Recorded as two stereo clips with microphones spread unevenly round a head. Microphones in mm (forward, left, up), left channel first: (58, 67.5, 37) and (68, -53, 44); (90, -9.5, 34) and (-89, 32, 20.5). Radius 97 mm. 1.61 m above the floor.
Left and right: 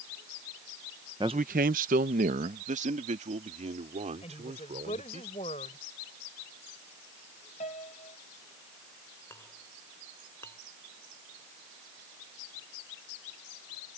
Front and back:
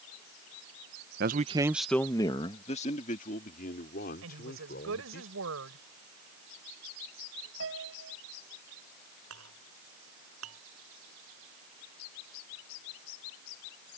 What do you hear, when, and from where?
1.2 s a man speaking: 155° right; by 5.2 s 55° right
4.2 s a woman speaking: 155° left
7.6 s a piano: 145° left
9.3 s a clink: 175° left